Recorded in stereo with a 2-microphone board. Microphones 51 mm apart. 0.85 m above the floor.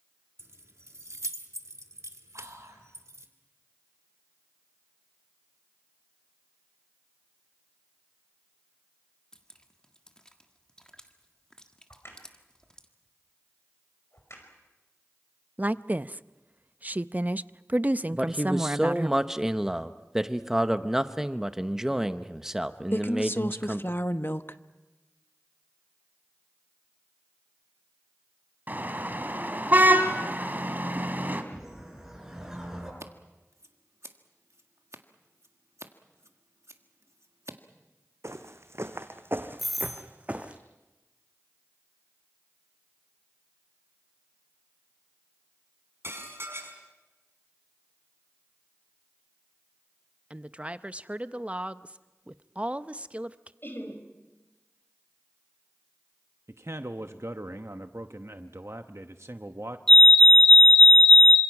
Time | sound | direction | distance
0.4 | keys jangling | 55° right (ahead or behind) | 1.2 m
2.3 | whispering | 85° right | 5.5 m
9.3 | dripping | 15° left (ahead or behind) | 1.7 m
11.9 | a crack | 55° left (ahead or behind) | 5.5 m
15.6 | a woman speaking | 30° right (ahead or behind) | 0.5 m
18.1 | a man speaking | 10° right (ahead or behind) | 1.0 m
22.9 | a woman speaking | 45° left (ahead or behind) | 1.0 m
28.7 | a car horn | 35° right (ahead or behind) | 2.5 m
31.5 | a whoosh | 5° right (ahead or behind) | 7 m
33.0 | scissors | 65° right (ahead or behind) | 1.7 m
38.2 | footsteps | 65° right (ahead or behind) | 2 m
39.6 | a doorbell | 5° right (ahead or behind) | 3.5 m
46.0 | dishes clattering | 50° right (ahead or behind) | 6 m
50.3 | a woman speaking | 25° right (ahead or behind) | 0.7 m
53.6 | laughter | 45° left (ahead or behind) | 4.5 m
56.5 | a man speaking | 60° right (ahead or behind) | 0.9 m
59.9 | a fire alarm | 10° left (ahead or behind) | 1.6 m